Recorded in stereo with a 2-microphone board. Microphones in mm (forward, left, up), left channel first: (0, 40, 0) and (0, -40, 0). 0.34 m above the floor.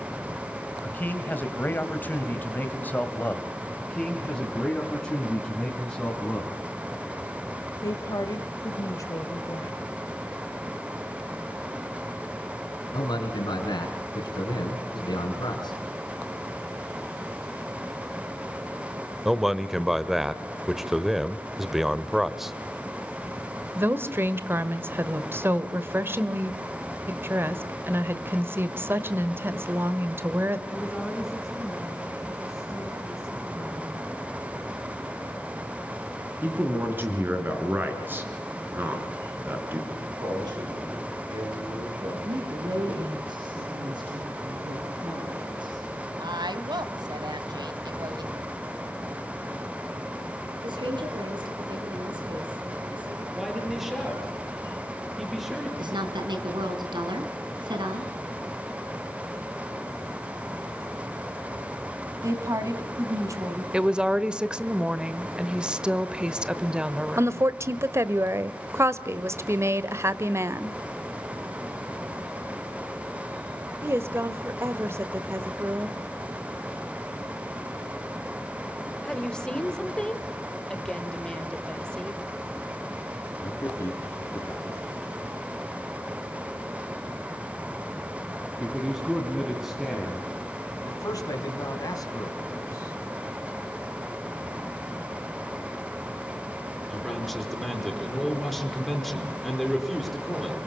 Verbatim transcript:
A king has a great opportunity to make himself loved. A king has a great opportunity to make himself loved. They parted with mutual regret. Oh, why don't they buy back, pitch for them to get on the price? No money can buy that, which to them is beyond price. Those strange garments had looked so refreshingly picturesque, and I had conceived such an intense longing to wear them. People want to hear about rights, not about duty. I won't, said Aunt Jane, devoting. The stranger glanced at the man's face. Why didn't he shout? He'd be sure to. Does not that make the world duller? Said I. They parted with mutual regret. It was already six in the morning, and he still paced up and down the room. On the fourteenth of February, Crosby was to be made a happy man. He is gone forever, said the peasant girl. Have you seen something? Again demanded Betsy. If it is good, let it stand. At first I did not ask for it. A branch is demanded in all Russian convention, and they refuse to call it.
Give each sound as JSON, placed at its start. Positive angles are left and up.
{"t": 0.8, "sound": "a man speaking", "side_deg": 20, "distance_m": 2.0}
{"t": 3.8, "sound": "a man speaking", "side_deg": 5, "distance_m": 4.0}
{"t": 7.8, "sound": "a woman speaking", "side_deg": 45, "distance_m": 1.3}
{"t": 12.9, "sound": "a man speaking", "side_deg": 65, "distance_m": 4.5}
{"t": 19.2, "sound": "a man speaking", "side_deg": -5, "distance_m": 1.0}
{"t": 23.8, "sound": "a woman speaking", "side_deg": -30, "distance_m": 1.3}
{"t": 30.7, "sound": "a woman speaking", "side_deg": 0, "distance_m": 3.5}
{"t": 36.4, "sound": "a man speaking", "side_deg": -25, "distance_m": 4.5}
{"t": 39.9, "sound": "a man speaking", "side_deg": -65, "distance_m": 9.0}
{"t": 42.2, "sound": "a woman speaking", "side_deg": -70, "distance_m": 6.5}
{"t": 46.2, "sound": "a woman speaking", "side_deg": -65, "distance_m": 2.0}
{"t": 50.6, "sound": "a woman speaking", "side_deg": -80, "distance_m": 6.0}
{"t": 53.4, "sound": "a man speaking", "side_deg": 0, "distance_m": 7.0}
{"t": 55.8, "sound": "a woman speaking", "side_deg": -70, "distance_m": 4.5}
{"t": 62.2, "sound": "a woman speaking", "side_deg": -45, "distance_m": 3.0}
{"t": 63.7, "sound": "a woman speaking", "side_deg": -10, "distance_m": 1.1}
{"t": 67.2, "sound": "a woman speaking", "side_deg": -35, "distance_m": 1.0}
{"t": 73.8, "sound": "a woman speaking", "side_deg": -30, "distance_m": 1.1}
{"t": 79.0, "sound": "a woman speaking", "side_deg": 10, "distance_m": 1.5}
{"t": 83.4, "sound": "a man speaking", "side_deg": 30, "distance_m": 4.5}
{"t": 88.6, "sound": "a man speaking", "side_deg": -5, "distance_m": 3.0}
{"t": 90.8, "sound": "a man speaking", "side_deg": 50, "distance_m": 3.0}
{"t": 96.9, "sound": "a man speaking", "side_deg": 0, "distance_m": 5.5}